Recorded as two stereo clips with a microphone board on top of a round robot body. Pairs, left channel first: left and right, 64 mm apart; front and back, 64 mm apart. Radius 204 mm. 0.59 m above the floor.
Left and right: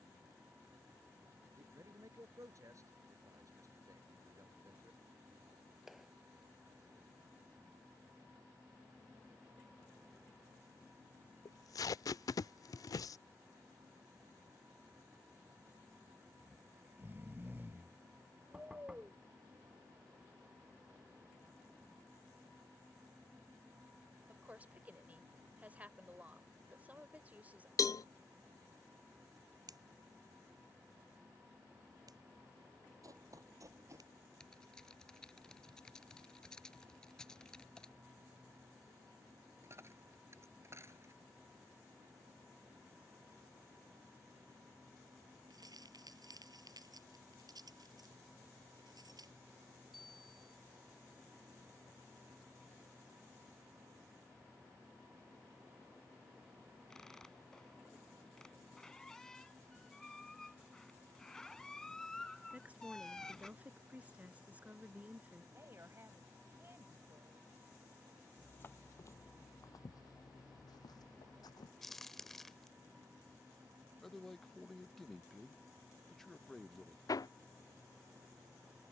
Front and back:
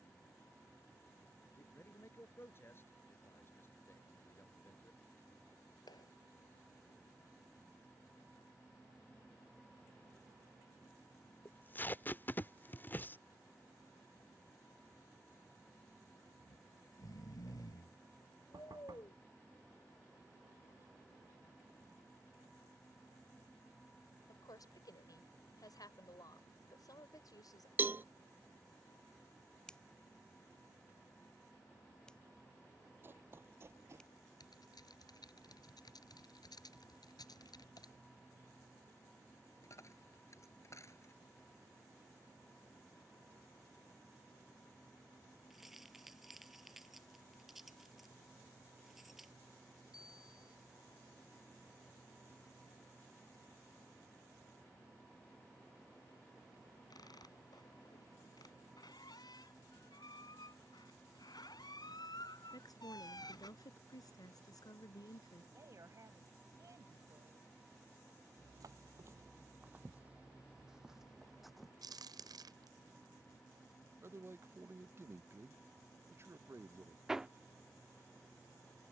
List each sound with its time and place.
1.5 s a man speaking: 55° right
5.9 s a clap: 5° right
11.4 s tape being pulled: 60° left
16.4 s snoring: 30° right
18.5 s knocking: 165° right
24.3 s a woman speaking: 25° right
27.8 s a cowbell: 120° left
29.7 s a finger snap: 80° right
33.0 s running footsteps: 125° right; by 34.1 s 135° right
34.4 s typing on a keyboard: 10° left
39.6 s a dropped coin: 45° right
45.5 s keys jangling: 95° right
49.9 s a bicycle bell: straight ahead
56.9 s a squeak: 10° left
62.5 s a woman speaking: 20° right
65.5 s a woman speaking: 140° right
68.4 s footsteps: 155° left; by 71.7 s 90° left
71.8 s a crack: 175° left
74.0 s a man speaking: 175° left
77.1 s hammering: 100° left